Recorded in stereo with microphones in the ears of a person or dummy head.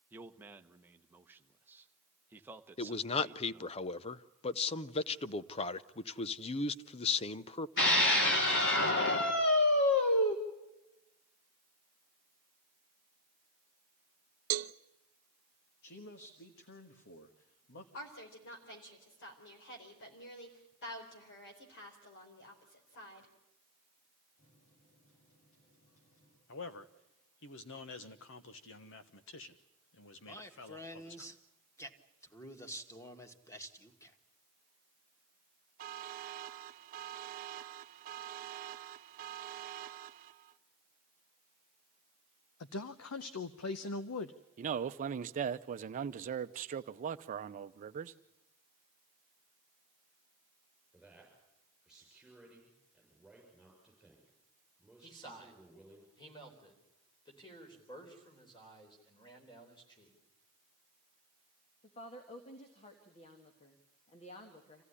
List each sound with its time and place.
0.1 s a man speaking: 10° right (ahead or behind), 1.0 m
2.8 s a man speaking: 35° left (ahead or behind), 0.7 m
7.8 s a scream: 60° left (ahead or behind), 1.5 m
14.5 s a cowbell: 45° right (ahead or behind), 0.6 m
15.8 s a man speaking: 65° left (ahead or behind), 1.5 m
17.9 s a woman speaking: 60° left (ahead or behind), 4.5 m
24.4 s a microwave: 70° left (ahead or behind), 6.5 m
26.5 s a man speaking: 65° left (ahead or behind), 1.2 m
30.3 s a man speaking: 15° left (ahead or behind), 1.8 m
35.8 s a buzzer: 45° right (ahead or behind), 1.1 m
42.6 s a man speaking: 75° left (ahead or behind), 0.8 m
44.6 s a man speaking: 40° right (ahead or behind), 0.7 m
50.9 s a man speaking: 5° right (ahead or behind), 6.5 m
55.0 s a man speaking: 20° left (ahead or behind), 4 m
61.8 s a woman speaking: 35° left (ahead or behind), 1.9 m